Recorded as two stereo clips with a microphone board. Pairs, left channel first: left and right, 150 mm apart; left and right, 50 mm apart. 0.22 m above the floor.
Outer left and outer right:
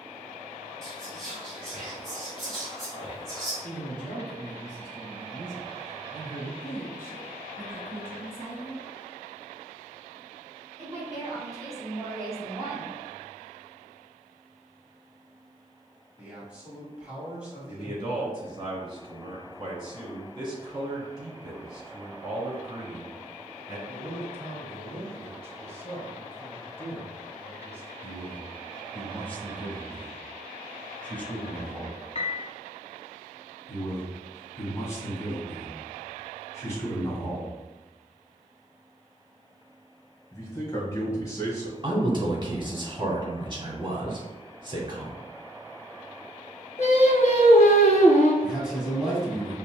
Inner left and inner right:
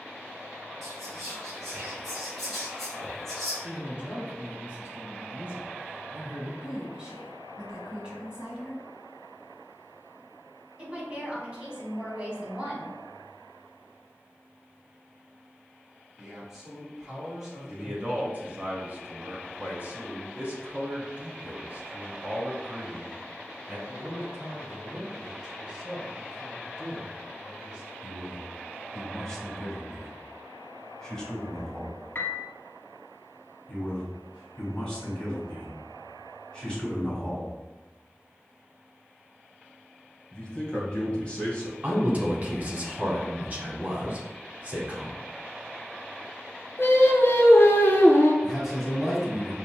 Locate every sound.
0.8 s whispering: centre (ahead or behind), 1.8 m
3.6 s a man speaking: 30° right (ahead or behind), 1.8 m
6.6 s a woman speaking: 20° right (ahead or behind), 2.0 m
10.8 s a woman speaking: 20° right (ahead or behind), 1.8 m
16.2 s a man speaking: 10° right (ahead or behind), 1.4 m
17.7 s a man speaking: 30° right (ahead or behind), 1.9 m
23.9 s a man speaking: 15° right (ahead or behind), 1.6 m
28.0 s a man speaking: 10° left (ahead or behind), 1.1 m
32.1 s a piano: 45° left (ahead or behind), 0.6 m
33.7 s a man speaking: 20° left (ahead or behind), 1.7 m
40.3 s a man speaking: 20° left (ahead or behind), 1.6 m
41.8 s a man speaking: 35° right (ahead or behind), 1.2 m
46.8 s singing: 55° left (ahead or behind), 0.7 m
48.4 s a man speaking: 5° right (ahead or behind), 1.5 m